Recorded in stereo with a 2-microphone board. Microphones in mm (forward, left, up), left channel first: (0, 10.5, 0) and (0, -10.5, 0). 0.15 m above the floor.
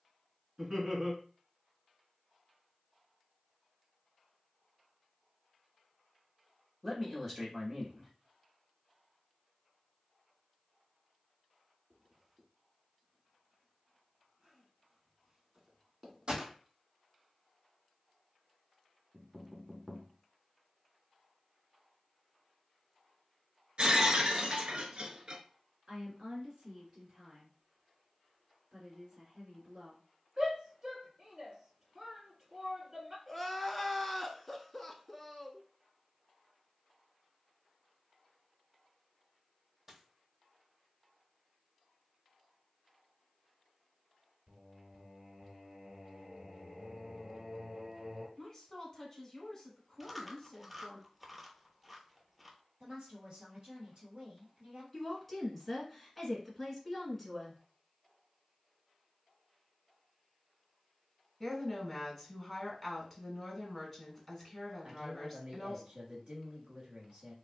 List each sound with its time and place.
0.6 s laughter: 35° right (ahead or behind), 1.2 m
6.8 s a man speaking: 20° right (ahead or behind), 1.3 m
11.9 s a zipper: 20° right (ahead or behind), 1.0 m
16.3 s a gunshot: 55° right (ahead or behind), 1.4 m
19.1 s knocking: 10° left (ahead or behind), 0.9 m
23.8 s breaking glass: 55° right (ahead or behind), 0.6 m
25.9 s a woman speaking: 40° right (ahead or behind), 2.0 m
30.4 s a shout: 40° right (ahead or behind), 1.6 m
33.3 s crying: 5° left (ahead or behind), 0.6 m
39.9 s a dropped coin: 20° right (ahead or behind), 1.0 m
44.5 s singing: 40° right (ahead or behind), 2.0 m
48.4 s a woman speaking: 20° left (ahead or behind), 1.1 m
50.0 s chewing: 5° right (ahead or behind), 0.5 m
52.8 s a woman speaking: 55° right (ahead or behind), 1.9 m
54.9 s a woman speaking: 5° right (ahead or behind), 1.3 m
61.4 s a woman speaking: 5° right (ahead or behind), 1.3 m
64.8 s a man speaking: 55° right (ahead or behind), 1.8 m